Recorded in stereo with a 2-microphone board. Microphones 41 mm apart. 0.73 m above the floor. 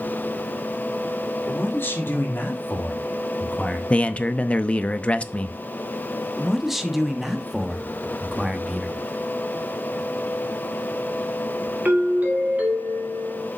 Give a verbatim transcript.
What is she doing that for? Inquired. They entered, and their leader addressed me. What is she doing that for? Inquired Peter.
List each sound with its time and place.
1.5 s a man speaking: 65° left (ahead or behind), 2.5 m; by 3.8 s 20° left (ahead or behind), 1.2 m
3.9 s a man speaking: 30° left (ahead or behind), 0.6 m
6.4 s a man speaking: 5° right (ahead or behind), 1.1 m
11.8 s a doorbell: 45° right (ahead or behind), 2 m